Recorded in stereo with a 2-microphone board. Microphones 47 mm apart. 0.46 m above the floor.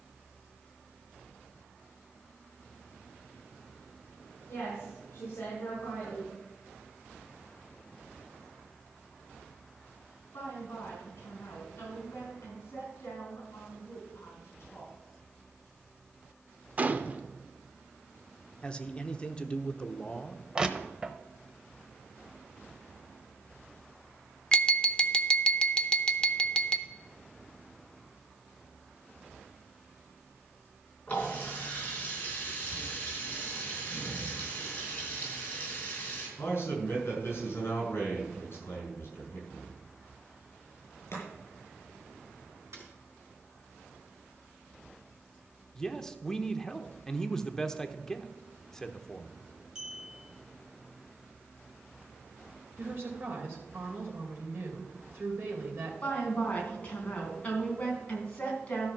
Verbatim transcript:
Yes, she said very quietly. By and by he came out, and we went and sat down on the woodpile to talk. Has he anything to do with the law? I submit that this is an outrage, exclaimed Mister Hickman. Yes, we need help, and he was the best I could get, said the foreman. To her surprise, Arnold already knew, through Bailey, that by and by he came out, and we went and sat down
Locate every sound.
4.5 s a woman speaking: 50° left (ahead or behind), 5.5 m
10.3 s a woman speaking: 55° left (ahead or behind), 5 m
16.8 s a gunshot: 35° right (ahead or behind), 0.7 m
18.6 s a man speaking: 25° left (ahead or behind), 0.8 m
20.6 s crushing: 15° right (ahead or behind), 0.7 m
24.5 s tapping: 20° left (ahead or behind), 0.7 m
31.1 s a running tap: 30° left (ahead or behind), 4 m
36.4 s a man speaking: 55° left (ahead or behind), 5.5 m
41.1 s chopping: 60° left (ahead or behind), 5.5 m
42.7 s a snare drum: 70° right (ahead or behind), 4.5 m
45.8 s a man speaking: 10° left (ahead or behind), 0.8 m
49.8 s a clink: 15° right (ahead or behind), 4 m
52.8 s a woman speaking: 55° right (ahead or behind), 2.5 m
56.0 s a woman speaking: 25° left (ahead or behind), 3.5 m